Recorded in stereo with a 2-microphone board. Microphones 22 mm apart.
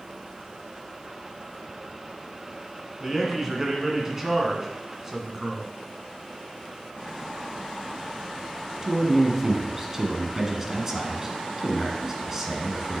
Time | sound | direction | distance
3.0 | a man speaking | 15° right (ahead or behind) | 1.5 m
8.8 | a man speaking | 20° right (ahead or behind) | 1.0 m